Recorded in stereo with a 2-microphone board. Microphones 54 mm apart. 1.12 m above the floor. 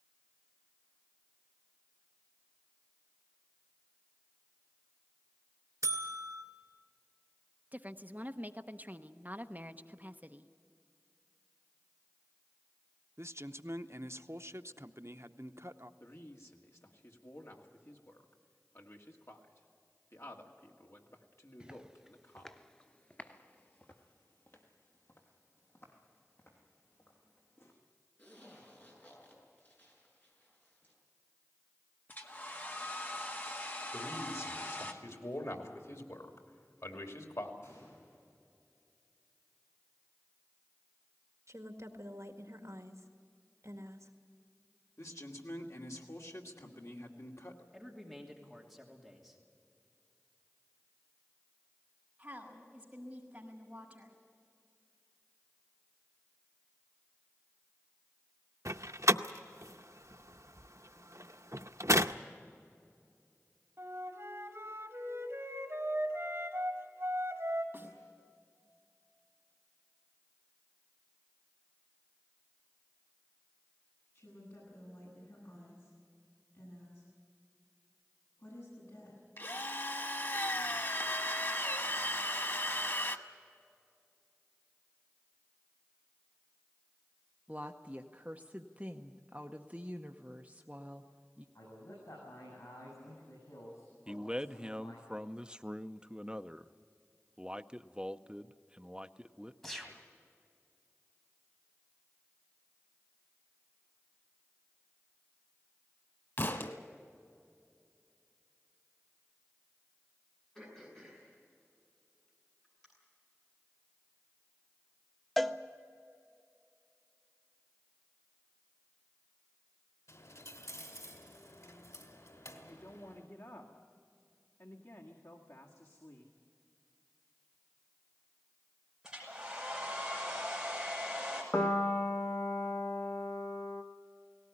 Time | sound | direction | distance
5.8 | a buzzer | 80° right | 1.9 m
7.7 | a woman speaking | 30° right (ahead or behind) | 0.9 m
13.2 | a man speaking | 55° right (ahead or behind) | 0.7 m
16.0 | a man speaking | 60° left (ahead or behind) | 2 m
21.6 | footsteps | 20° right (ahead or behind) | 1.2 m
28.2 | a zipper | 40° left (ahead or behind) | 6.5 m
32.1 | a hair dryer | 35° left (ahead or behind) | 1.6 m
33.9 | a man speaking | 75° left (ahead or behind) | 2.5 m
37.6 | a gunshot | 70° left (ahead or behind) | 10 m
41.5 | a woman speaking | 70° right (ahead or behind) | 1.7 m
45.0 | a man speaking | 70° left (ahead or behind) | 2.5 m
47.7 | a man speaking | centre (ahead or behind) | 2.5 m
52.2 | a woman speaking | 20° right (ahead or behind) | 6 m
58.6 | a door slam | 70° right (ahead or behind) | 0.6 m
63.8 | a flute | 55° right (ahead or behind) | 2.5 m
67.7 | a snare drum | 35° right (ahead or behind) | 4.5 m
74.2 | a woman speaking | 60° left (ahead or behind) | 9 m
79.4 | a drill | 45° left (ahead or behind) | 1.2 m
87.5 | a woman speaking | 25° right (ahead or behind) | 0.8 m
91.5 | a man speaking | 75° left (ahead or behind) | 9 m
94.1 | a man speaking | 15° right (ahead or behind) | 0.5 m
99.6 | a gunshot | 5° left (ahead or behind) | 2.5 m
106.4 | a thud | 45° left (ahead or behind) | 1.7 m
110.5 | throat clearing | 15° left (ahead or behind) | 8 m
115.4 | a cowbell | 5° left (ahead or behind) | 0.8 m
120.1 | a dropped coin | 75° left (ahead or behind) | 2.5 m
122.7 | a woman speaking | 75° left (ahead or behind) | 1.9 m
129.0 | a hair dryer | 15° right (ahead or behind) | 6 m
131.5 | a piano | 35° left (ahead or behind) | 1.2 m